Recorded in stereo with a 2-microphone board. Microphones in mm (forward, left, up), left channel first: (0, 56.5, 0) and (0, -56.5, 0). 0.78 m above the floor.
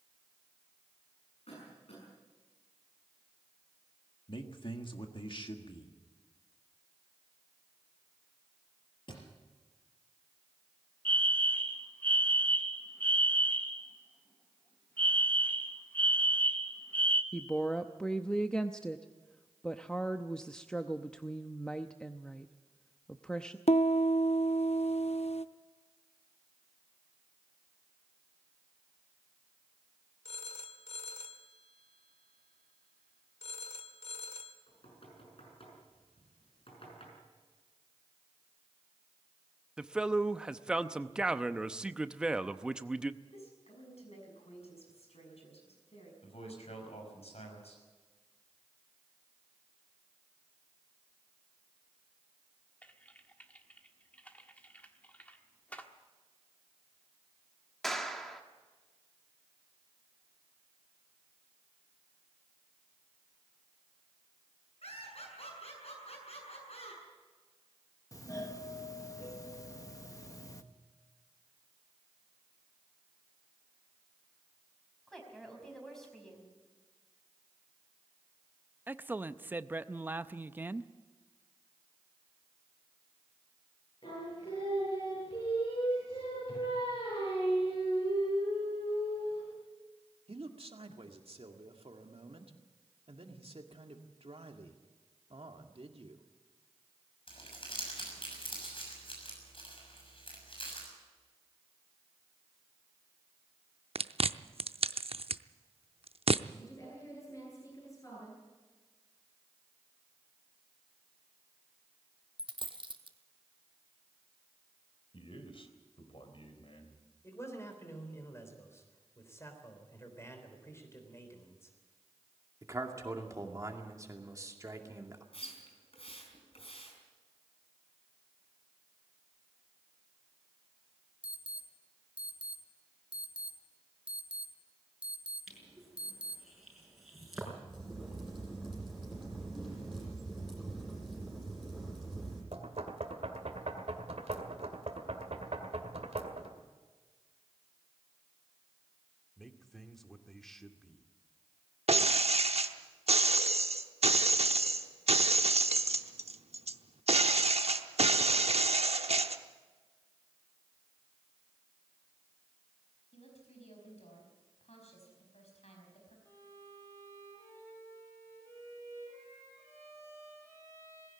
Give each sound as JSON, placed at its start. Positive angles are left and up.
{"t": 1.5, "sound": "a cough", "side_deg": 65, "distance_m": 7.0}
{"t": 4.3, "sound": "a man speaking", "side_deg": 50, "distance_m": 1.8}
{"t": 9.1, "sound": "a thud", "side_deg": 50, "distance_m": 4.0}
{"t": 11.1, "sound": "a fire alarm", "side_deg": 15, "distance_m": 1.3}
{"t": 17.3, "sound": "a woman speaking", "side_deg": 10, "distance_m": 0.6}
{"t": 23.7, "sound": "a piano", "side_deg": 75, "distance_m": 0.6}
{"t": 30.2, "sound": "a phone ringing", "side_deg": 80, "distance_m": 1.7}
{"t": 34.7, "sound": "knocking", "side_deg": 60, "distance_m": 6.0}
{"t": 39.8, "sound": "a man speaking", "side_deg": -10, "distance_m": 0.7}
{"t": 43.2, "sound": "a woman speaking", "side_deg": 75, "distance_m": 6.5}
{"t": 46.2, "sound": "a man speaking", "side_deg": 70, "distance_m": 5.5}
{"t": 52.8, "sound": "typing on a keyboard", "side_deg": 15, "distance_m": 1.4}
{"t": 57.8, "sound": "a clap", "side_deg": 5, "distance_m": 1.6}
{"t": 64.8, "sound": "laughter", "side_deg": 70, "distance_m": 7.5}
{"t": 68.1, "sound": "a doorbell", "side_deg": 30, "distance_m": 1.0}
{"t": 75.1, "sound": "a woman speaking", "side_deg": 5, "distance_m": 5.0}
{"t": 78.9, "sound": "a man speaking", "side_deg": -20, "distance_m": 0.5}
{"t": 84.0, "sound": "singing", "side_deg": 55, "distance_m": 10.0}
{"t": 90.3, "sound": "a man speaking", "side_deg": -65, "distance_m": 1.8}
{"t": 97.3, "sound": "crumpling", "side_deg": 55, "distance_m": 6.5}
{"t": 104.0, "sound": "chewing", "side_deg": -65, "distance_m": 0.6}
{"t": 106.6, "sound": "a woman speaking", "side_deg": 30, "distance_m": 10.0}
{"t": 112.4, "sound": "a dropped coin", "side_deg": -50, "distance_m": 1.5}
{"t": 115.1, "sound": "a man speaking", "side_deg": 55, "distance_m": 3.0}
{"t": 117.2, "sound": "a man speaking", "side_deg": 25, "distance_m": 3.5}
{"t": 122.6, "sound": "a man speaking", "side_deg": -30, "distance_m": 2.5}
{"t": 125.3, "sound": "a splash", "side_deg": 65, "distance_m": 4.5}
{"t": 131.2, "sound": "an alarm", "side_deg": -10, "distance_m": 1.9}
{"t": 135.5, "sound": "crushing", "side_deg": -5, "distance_m": 6.0}
{"t": 137.7, "sound": "a crack", "side_deg": 0, "distance_m": 9.5}
{"t": 142.5, "sound": "knocking", "side_deg": -80, "distance_m": 2.0}
{"t": 149.4, "sound": "a man speaking", "side_deg": 5, "distance_m": 1.6}
{"t": 151.9, "sound": "breaking glass", "side_deg": -70, "distance_m": 0.9}
{"t": 163.1, "sound": "a woman speaking", "side_deg": 80, "distance_m": 5.0}
{"t": 166.2, "sound": "a violin", "side_deg": 25, "distance_m": 7.0}